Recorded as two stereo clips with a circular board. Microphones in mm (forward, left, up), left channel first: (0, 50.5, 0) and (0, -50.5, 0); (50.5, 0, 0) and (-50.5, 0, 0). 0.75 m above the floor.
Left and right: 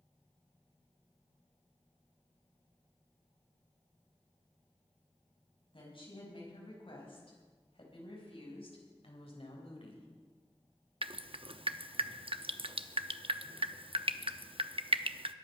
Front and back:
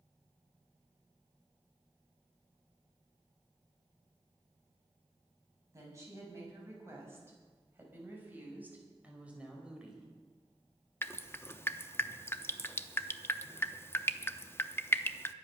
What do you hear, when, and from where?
5.7 s a woman speaking: 120° left, 6 m; by 10.1 s 95° left, 4 m
11.0 s dripping: 65° right, 0.6 m